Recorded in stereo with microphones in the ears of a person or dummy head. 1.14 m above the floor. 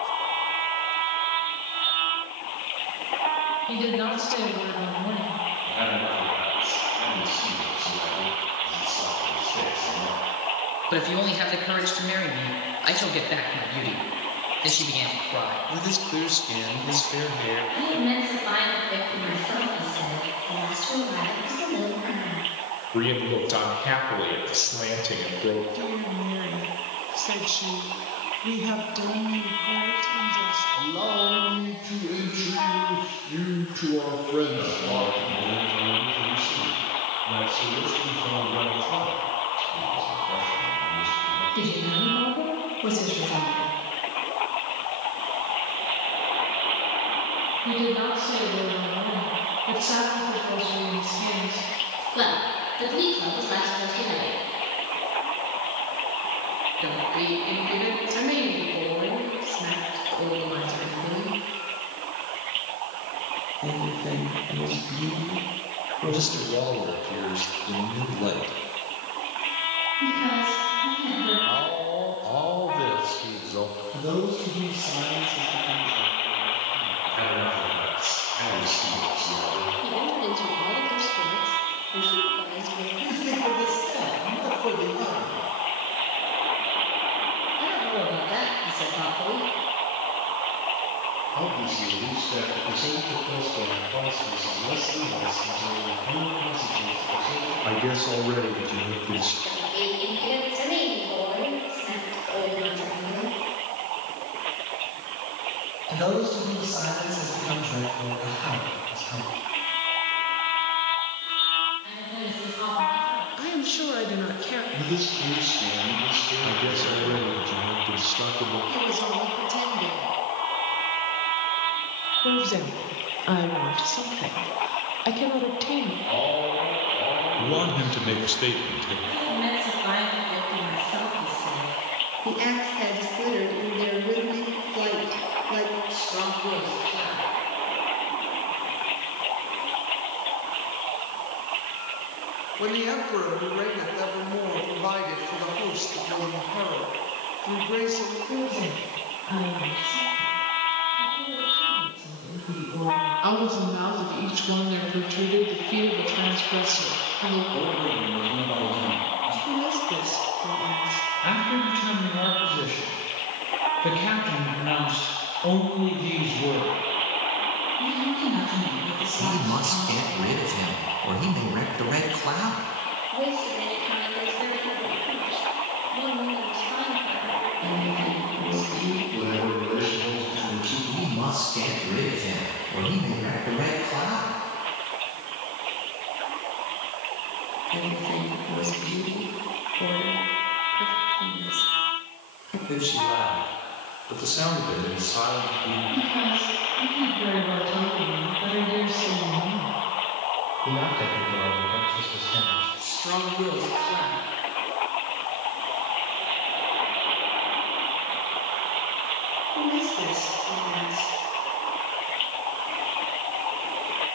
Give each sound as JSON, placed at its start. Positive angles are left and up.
{"t": 3.7, "sound": "a woman speaking", "side_deg": 50, "distance_m": 1.0}
{"t": 5.7, "sound": "a man speaking", "side_deg": -50, "distance_m": 1.6}
{"t": 10.9, "sound": "a man speaking", "side_deg": 55, "distance_m": 0.8}
{"t": 15.7, "sound": "a man speaking", "side_deg": 70, "distance_m": 0.6}
{"t": 17.7, "sound": "a woman speaking", "side_deg": -20, "distance_m": 1.8}
{"t": 20.4, "sound": "a woman speaking", "side_deg": 35, "distance_m": 2.0}
{"t": 22.9, "sound": "a man speaking", "side_deg": 55, "distance_m": 0.9}
{"t": 25.7, "sound": "a woman speaking", "side_deg": -65, "distance_m": 0.5}
{"t": 30.8, "sound": "a man speaking", "side_deg": -10, "distance_m": 0.8}
{"t": 34.5, "sound": "a man speaking", "side_deg": 75, "distance_m": 2.0}
{"t": 41.5, "sound": "a woman speaking", "side_deg": 60, "distance_m": 1.0}
{"t": 47.6, "sound": "a woman speaking", "side_deg": -75, "distance_m": 0.9}
{"t": 52.1, "sound": "a woman speaking", "side_deg": 65, "distance_m": 1.6}
{"t": 56.8, "sound": "a woman speaking", "side_deg": -70, "distance_m": 1.0}
{"t": 63.6, "sound": "a woman speaking", "side_deg": -10, "distance_m": 0.6}
{"t": 66.1, "sound": "a man speaking", "side_deg": 40, "distance_m": 0.9}
{"t": 70.0, "sound": "a woman speaking", "side_deg": -50, "distance_m": 1.8}
{"t": 71.4, "sound": "a man speaking", "side_deg": 70, "distance_m": 0.6}
{"t": 73.9, "sound": "a man speaking", "side_deg": -45, "distance_m": 1.6}
{"t": 77.1, "sound": "a man speaking", "side_deg": -55, "distance_m": 1.0}
{"t": 79.8, "sound": "a woman speaking", "side_deg": 40, "distance_m": 1.0}
{"t": 83.0, "sound": "a man speaking", "side_deg": 45, "distance_m": 1.4}
{"t": 87.6, "sound": "a woman speaking", "side_deg": -5, "distance_m": 0.6}
{"t": 91.3, "sound": "a man speaking", "side_deg": -35, "distance_m": 1.0}
{"t": 97.7, "sound": "a man speaking", "side_deg": -5, "distance_m": 0.7}
{"t": 99.4, "sound": "a woman speaking", "side_deg": 35, "distance_m": 2.5}
{"t": 105.9, "sound": "a man speaking", "side_deg": 0, "distance_m": 1.6}
{"t": 111.8, "sound": "a woman speaking", "side_deg": -20, "distance_m": 2.0}
{"t": 113.4, "sound": "a woman speaking", "side_deg": 60, "distance_m": 0.6}
{"t": 114.7, "sound": "a man speaking", "side_deg": -35, "distance_m": 1.0}
{"t": 116.4, "sound": "a man speaking", "side_deg": -65, "distance_m": 0.5}
{"t": 118.7, "sound": "a woman speaking", "side_deg": -75, "distance_m": 0.5}
{"t": 122.2, "sound": "a woman speaking", "side_deg": 70, "distance_m": 0.5}
{"t": 126.0, "sound": "a man speaking", "side_deg": 60, "distance_m": 1.5}
{"t": 127.4, "sound": "a man speaking", "side_deg": 30, "distance_m": 0.6}
{"t": 129.1, "sound": "a woman speaking", "side_deg": -45, "distance_m": 1.1}
{"t": 132.2, "sound": "a woman speaking", "side_deg": -45, "distance_m": 0.8}
{"t": 135.9, "sound": "a woman speaking", "side_deg": 25, "distance_m": 1.3}
{"t": 142.6, "sound": "a woman speaking", "side_deg": 80, "distance_m": 0.9}
{"t": 148.3, "sound": "a woman speaking", "side_deg": -15, "distance_m": 2.0}
{"t": 153.2, "sound": "a woman speaking", "side_deg": -85, "distance_m": 0.7}
{"t": 157.5, "sound": "a man speaking", "side_deg": 30, "distance_m": 1.1}
{"t": 159.5, "sound": "a woman speaking", "side_deg": -30, "distance_m": 0.6}
{"t": 161.2, "sound": "a man speaking", "side_deg": 40, "distance_m": 0.9}
{"t": 167.8, "sound": "a woman speaking", "side_deg": -35, "distance_m": 2.0}
{"t": 169.2, "sound": "a man speaking", "side_deg": -75, "distance_m": 0.6}
{"t": 173.1, "sound": "a woman speaking", "side_deg": -30, "distance_m": 0.7}
{"t": 177.6, "sound": "a woman speaking", "side_deg": -45, "distance_m": 1.9}
{"t": 179.1, "sound": "a man speaking", "side_deg": -40, "distance_m": 2.0}
{"t": 180.9, "sound": "a man speaking", "side_deg": -35, "distance_m": 1.0}
{"t": 187.7, "sound": "a woman speaking", "side_deg": 65, "distance_m": 0.9}
{"t": 192.7, "sound": "a man speaking", "side_deg": 60, "distance_m": 1.1}
{"t": 195.9, "sound": "a woman speaking", "side_deg": -25, "distance_m": 2.0}
{"t": 200.7, "sound": "a man speaking", "side_deg": 10, "distance_m": 1.4}
{"t": 202.8, "sound": "a woman speaking", "side_deg": 55, "distance_m": 0.8}
{"t": 209.6, "sound": "a woman speaking", "side_deg": -60, "distance_m": 2.5}